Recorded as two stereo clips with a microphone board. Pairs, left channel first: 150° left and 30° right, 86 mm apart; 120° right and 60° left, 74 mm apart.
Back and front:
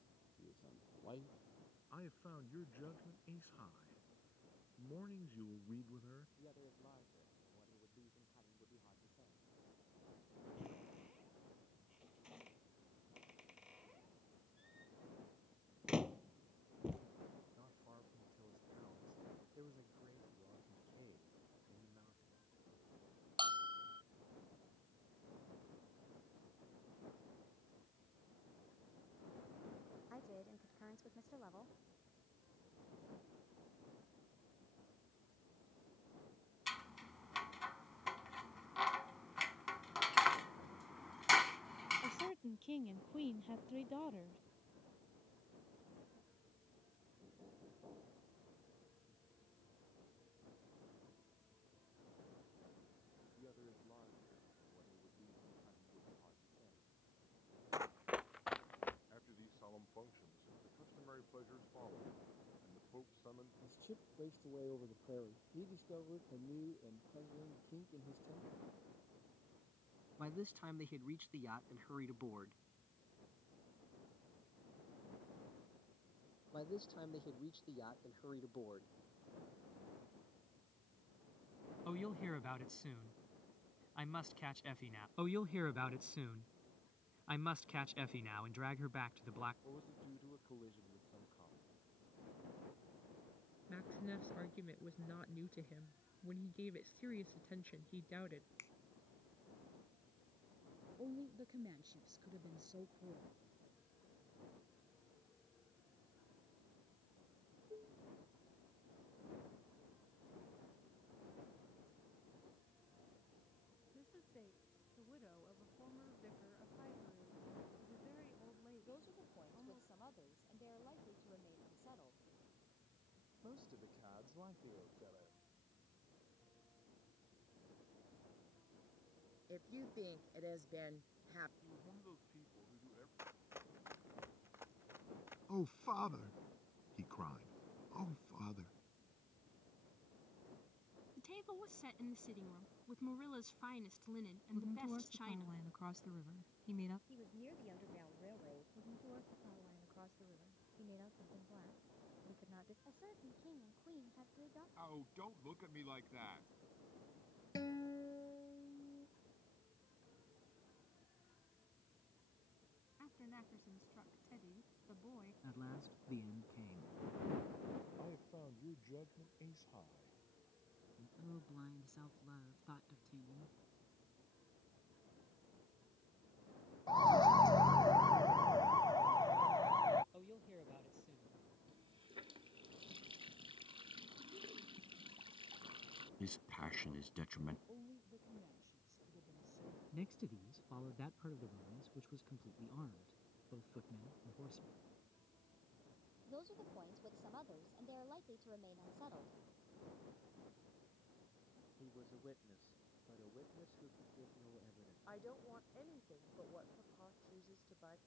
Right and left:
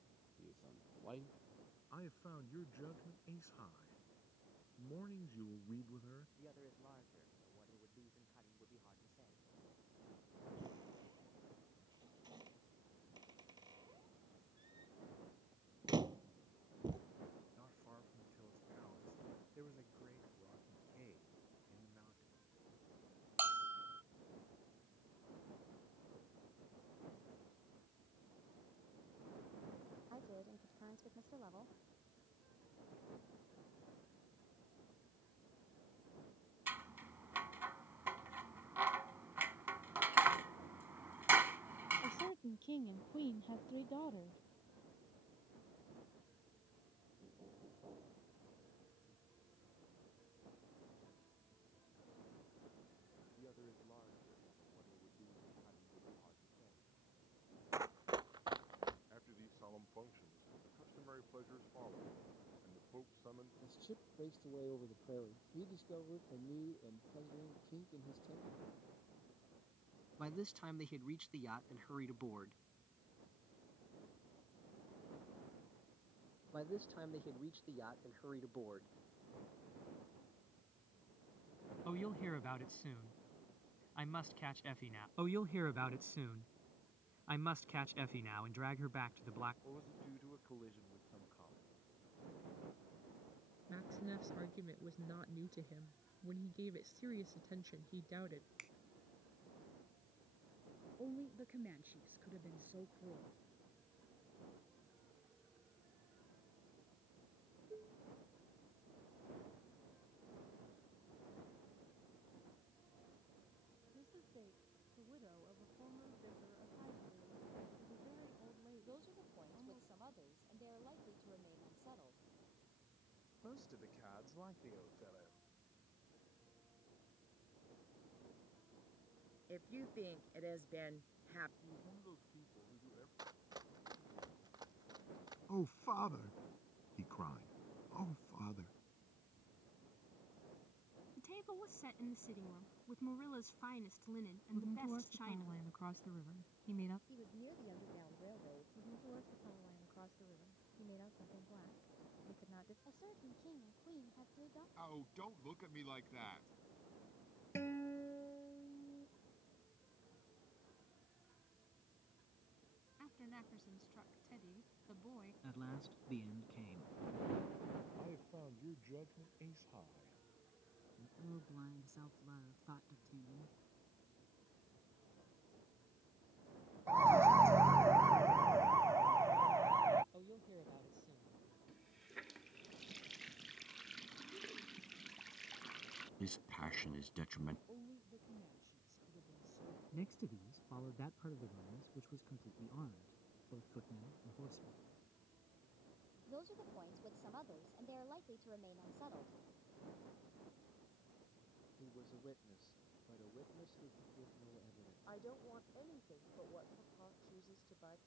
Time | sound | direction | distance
0.4 | a man speaking | 155° left | ?
1.9 | a man speaking | 155° right | ?
6.4 | a man speaking | 155° left | ?
10.6 | a door slam | 50° left | ?
17.6 | a man speaking | straight ahead | ?
23.4 | a bell | 5° right | ?
30.1 | a woman speaking | 65° left | ?
36.7 | scissors | 60° left | ?
42.0 | a woman speaking | 115° right | ?
47.2 | knocking | 30° left | ?
53.4 | a man speaking | 160° right | ?
57.7 | running footsteps | 15° left | ?
59.1 | a man speaking | 105° left | ?
63.6 | a man speaking | 150° right | ?
70.2 | a man speaking | straight ahead | ?
76.5 | a man speaking | 130° left | ?
81.8 | a man speaking | 145° right | ?
85.2 | a man speaking | 35° left | ?
89.6 | a man speaking | 160° left | ?
93.7 | a woman speaking | 80° left | ?
98.6 | a finger snap | 135° left | ?
101.0 | a woman speaking | 5° right | ?
107.7 | dishes clattering | 5° left | ?
113.9 | a woman speaking | 70° left | ?
118.8 | a woman speaking | 95° left | ?
123.4 | a man speaking | 30° right | ?
129.5 | a woman speaking | 5° left | ?
131.6 | a man speaking | 140° right | ?
133.2 | running footsteps | 30° left | ?
135.5 | a man speaking | 135° right | ?
141.2 | a woman speaking | 135° right | ?
144.5 | a woman speaking | 135° right | ?
147.1 | a woman speaking | 140° right | ?
148.8 | a woman speaking | 80° right | ?
152.8 | a woman speaking | 105° right | ?
154.8 | a man speaking | 55° right | ?
157.6 | a guitar | 175° right | ?
163.0 | a woman speaking | 160° left | ?
165.4 | a man speaking | 155° left | ?
168.0 | a man speaking | 110° left | ?
171.2 | a woman speaking | 65° left | ?
176.9 | a siren | 115° left | ?
180.1 | a man speaking | 50° left | ?
181.7 | a running tap | 35° right | ?
186.2 | a man speaking | 165° right | ?
187.7 | a woman speaking | 20° left | ?
189.9 | a man speaking | 135° right | ?
196.3 | a woman speaking | 15° left | ?
201.8 | a man speaking | 140° right | ?
205.1 | a woman speaking | 135° right | ?